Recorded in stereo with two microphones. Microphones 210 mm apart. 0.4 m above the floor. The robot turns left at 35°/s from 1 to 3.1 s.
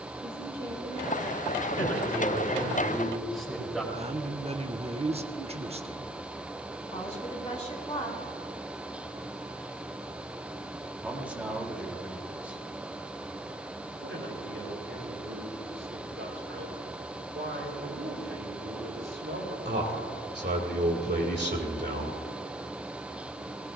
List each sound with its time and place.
0.2 s a woman speaking: 35° right (ahead or behind), 1.8 m; by 1.6 s 15° right (ahead or behind), 1.8 m
1.7 s a man speaking: 50° left, 4 m; by 3.8 s straight ahead, 4 m
3.9 s a man speaking: 30° right (ahead or behind), 0.8 m
6.9 s a woman speaking: 30° left (ahead or behind), 3 m
11.0 s a man speaking: 5° right (ahead or behind), 1.5 m
14.0 s a man speaking: 70° right (ahead or behind), 5 m
19.6 s a man speaking: 55° right (ahead or behind), 2 m